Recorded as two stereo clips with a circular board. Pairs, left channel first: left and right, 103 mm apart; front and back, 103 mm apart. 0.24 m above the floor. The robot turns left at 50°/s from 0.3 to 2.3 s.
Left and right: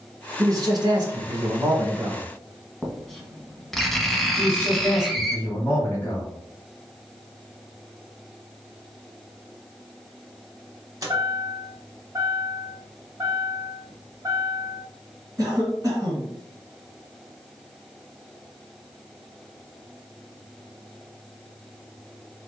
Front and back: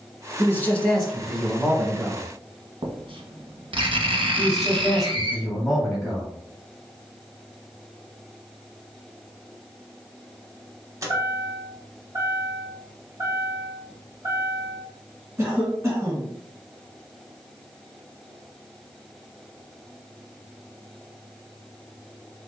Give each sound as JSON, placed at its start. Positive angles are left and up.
{"t": 0.4, "sound": "a man speaking", "azimuth_deg": -55, "distance_m": 1.2}
{"t": 2.8, "sound": "writing", "azimuth_deg": 180, "distance_m": 0.8}
{"t": 4.4, "sound": "a man speaking", "azimuth_deg": 90, "distance_m": 1.6}
{"t": 11.0, "sound": "a chime", "azimuth_deg": -130, "distance_m": 0.9}
{"t": 15.4, "sound": "a cough", "azimuth_deg": -130, "distance_m": 2.5}